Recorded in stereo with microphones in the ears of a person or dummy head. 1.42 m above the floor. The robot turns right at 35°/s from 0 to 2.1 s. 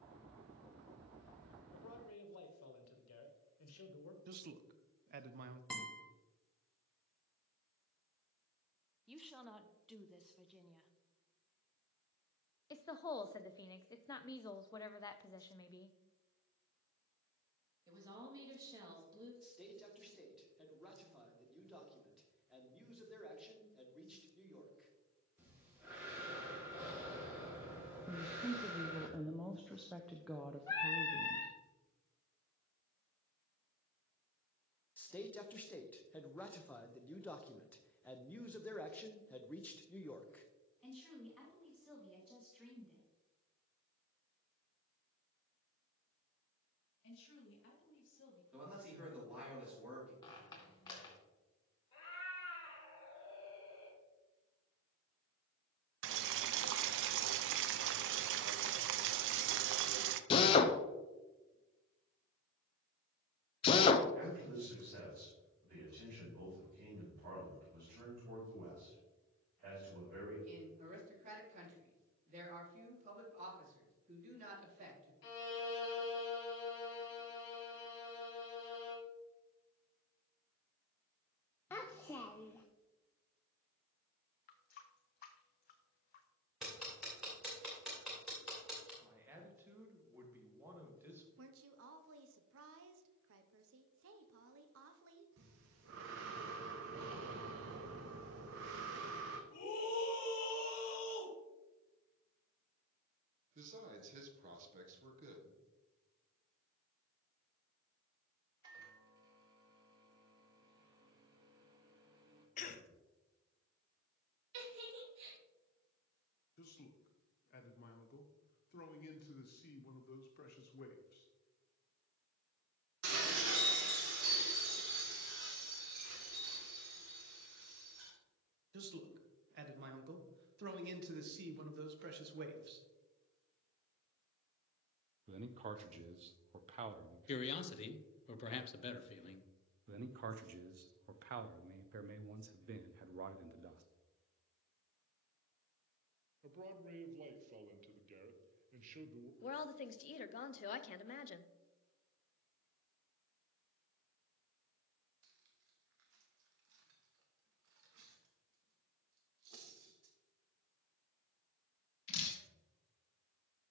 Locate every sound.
1.7 s a man speaking: 85° left, 1.4 m; by 4.2 s 80° left, 1.4 m
4.3 s a man speaking: 55° right (ahead or behind), 0.6 m
5.7 s a guitar: centre (ahead or behind), 1.9 m
9.1 s a woman speaking: 5° right (ahead or behind), 0.7 m
12.7 s a woman speaking: 20° left (ahead or behind), 0.5 m
17.9 s a woman speaking: 25° right (ahead or behind), 2.5 m
19.4 s a man speaking: 5° right (ahead or behind), 2.5 m
25.4 s breathing: 10° right (ahead or behind), 2.5 m
28.1 s a woman speaking: centre (ahead or behind), 0.5 m
30.7 s singing: 15° left (ahead or behind), 1.3 m
35.0 s a man speaking: 10° left (ahead or behind), 0.8 m
40.8 s a woman speaking: 5° right (ahead or behind), 2.5 m
47.0 s a woman speaking: 70° left (ahead or behind), 2 m
48.5 s a man speaking: 5° right (ahead or behind), 3 m
50.2 s a squeak: 25° left (ahead or behind), 2 m
51.9 s a cat meowing: 30° left (ahead or behind), 5 m
56.0 s boiling: 70° right (ahead or behind), 0.6 m
60.3 s a drill: 30° left (ahead or behind), 0.7 m
64.1 s a man speaking: 55° right (ahead or behind), 5 m
70.5 s a man speaking: 50° right (ahead or behind), 3.5 m
75.2 s a violin: 55° left (ahead or behind), 2.5 m
81.7 s a child speaking: 15° left (ahead or behind), 0.6 m
84.5 s a running tap: 35° left (ahead or behind), 0.7 m
86.6 s ticking: 5° right (ahead or behind), 2 m
89.0 s a man speaking: 15° right (ahead or behind), 2.0 m
91.4 s a woman speaking: 75° right (ahead or behind), 0.9 m
95.4 s breathing: 60° right (ahead or behind), 0.9 m
99.5 s a scream: 55° left (ahead or behind), 2.5 m
103.5 s a man speaking: 45° right (ahead or behind), 1.3 m
108.6 s a microwave: 25° right (ahead or behind), 1.7 m
112.6 s a cough: 45° left (ahead or behind), 1.1 m
114.5 s a giggle: 70° right (ahead or behind), 3 m
116.6 s a man speaking: 50° left (ahead or behind), 1.2 m
123.0 s dishes clattering: 80° right, 3 m
128.7 s a man speaking: 65° right (ahead or behind), 1.4 m
135.3 s a man speaking: 40° right (ahead or behind), 0.6 m
137.3 s a man speaking: 40° left (ahead or behind), 0.7 m
139.9 s a man speaking: 45° right (ahead or behind), 0.6 m
146.4 s a man speaking: 45° right (ahead or behind), 0.9 m
149.4 s a woman speaking: 45° left (ahead or behind), 0.5 m
155.2 s cutlery clinking: 60° right (ahead or behind), 1.2 m
162.1 s dripping: 35° left (ahead or behind), 2 m